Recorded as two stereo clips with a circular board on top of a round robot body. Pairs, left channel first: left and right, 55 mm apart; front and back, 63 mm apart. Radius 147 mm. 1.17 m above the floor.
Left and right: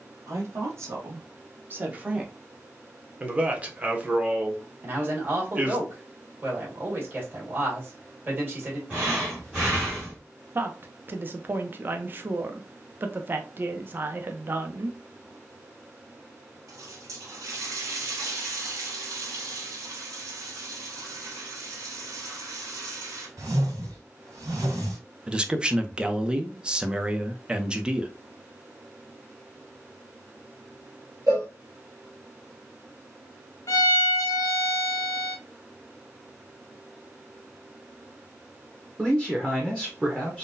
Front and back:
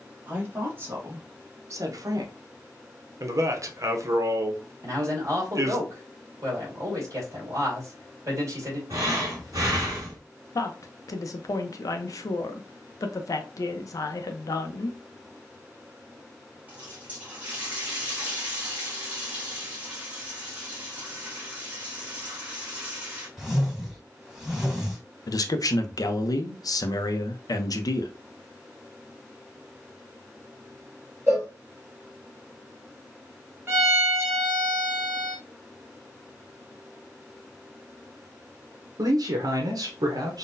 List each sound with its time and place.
0.3 s a woman speaking: 115° right, 1.6 m; by 2.3 s 165° right, 0.8 m
3.2 s a man speaking: 150° right, 1.0 m
4.8 s a man speaking: 140° right, 1.6 m
8.9 s breathing: 165° right, 0.9 m
10.6 s a woman speaking: 35° right, 0.6 m
16.7 s a running tap: 110° right, 1.2 m
23.4 s a whoosh: 100° right, 1.8 m
25.3 s a man speaking: 15° right, 0.7 m
31.3 s a cowbell: 120° right, 0.6 m
33.7 s a violin: 120° left, 0.6 m
39.0 s a man speaking: 165° right, 0.8 m